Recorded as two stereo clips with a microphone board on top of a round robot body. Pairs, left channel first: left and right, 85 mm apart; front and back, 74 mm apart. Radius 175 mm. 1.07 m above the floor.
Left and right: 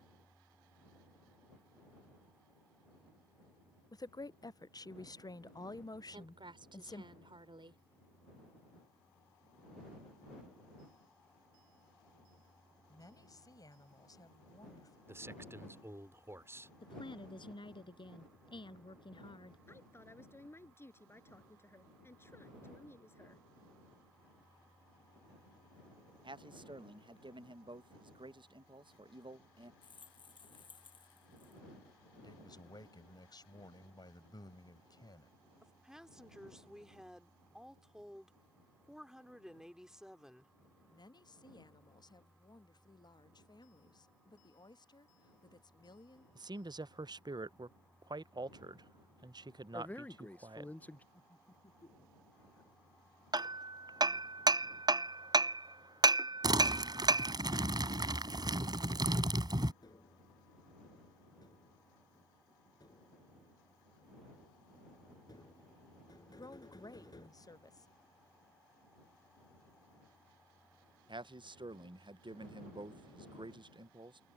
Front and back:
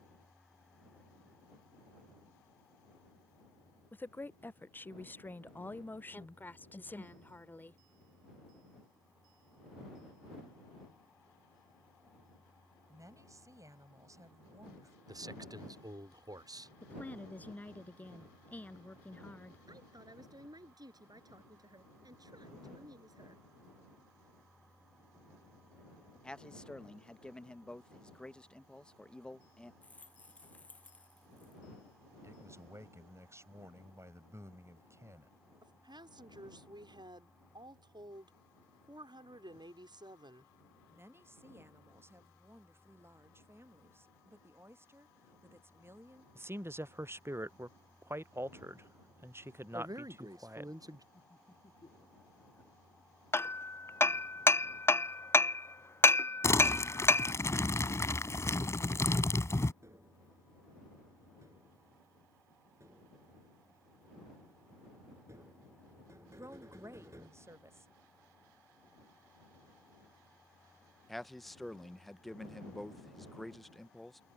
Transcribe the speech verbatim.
With a great effort, she restrained all emotion. Hemp grasped his hand heartily. Many sea animals have warmth. The sexton's old horse. The planet is united again, and working hard. I thought I was doing my duty by talking to her, and trying to amuse her. Hattie Sterling had given him both his greatest impulse for evil and... Dick was awakened next morning by the booming of cannon. Of passengers, we had, all told, four hundred eighty-seven. Many sea animals have wonderfully large families, but the oyster, with its millions... It seemed as if her spirit were quite altered, and she could not be too quiet. Grown gray in service. Hattie Sterling had given him both his greatest impulse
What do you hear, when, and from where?
3.9 s a woman speaking: 60° left
6.1 s a woman speaking: 65° right
12.9 s a woman speaking: 135° left
15.1 s a man speaking: 150° right
16.8 s a woman speaking: 70° left
19.7 s a woman speaking: 150° left
26.2 s a man speaking: 80° right
29.8 s a rattle: 70° left
32.2 s a man speaking: 130° left
35.6 s a woman speaking: 175° right
40.9 s a woman speaking: 125° left
46.4 s a man speaking: 125° right
49.7 s a man speaking: 160° left
51.1 s laughter: 45° left
53.3 s hammering: 55° right
56.4 s crumpling: 50° right
59.8 s tapping: 130° left
66.3 s a woman speaking: 130° left
71.1 s a man speaking: 90° right